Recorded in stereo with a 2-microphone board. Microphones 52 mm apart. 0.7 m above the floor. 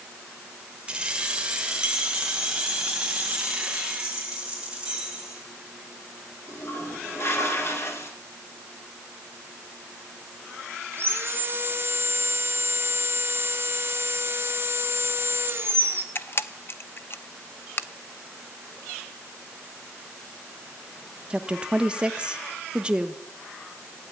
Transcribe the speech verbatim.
Chapter twenty-six, The Jew.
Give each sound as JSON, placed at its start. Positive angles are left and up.
{"t": 0.9, "sound": "keys jangling", "side_deg": -20, "distance_m": 1.5}
{"t": 6.5, "sound": "a toilet flushing", "side_deg": 55, "distance_m": 2.0}
{"t": 10.9, "sound": "sawing", "side_deg": -50, "distance_m": 1.4}
{"t": 16.1, "sound": "a camera shutter", "side_deg": 45, "distance_m": 0.5}
{"t": 21.3, "sound": "a woman speaking", "side_deg": -20, "distance_m": 1.0}